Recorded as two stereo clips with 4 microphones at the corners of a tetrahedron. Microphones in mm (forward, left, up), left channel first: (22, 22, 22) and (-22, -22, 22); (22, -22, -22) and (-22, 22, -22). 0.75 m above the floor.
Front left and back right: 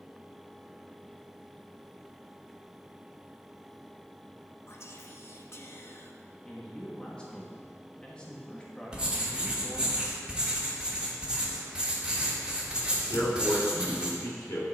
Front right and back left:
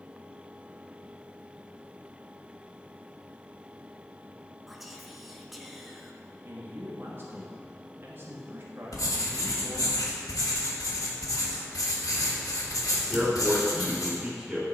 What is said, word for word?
Whatever you do. And you last one. That's the first project. Airport.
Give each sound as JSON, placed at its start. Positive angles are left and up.
{"t": 4.7, "sound": "whispering", "azimuth_deg": 45, "distance_m": 0.8}
{"t": 6.5, "sound": "a man speaking", "azimuth_deg": 110, "distance_m": 1.3}
{"t": 8.9, "sound": "writing", "azimuth_deg": -60, "distance_m": 1.3}
{"t": 13.1, "sound": "a man speaking", "azimuth_deg": 50, "distance_m": 2.5}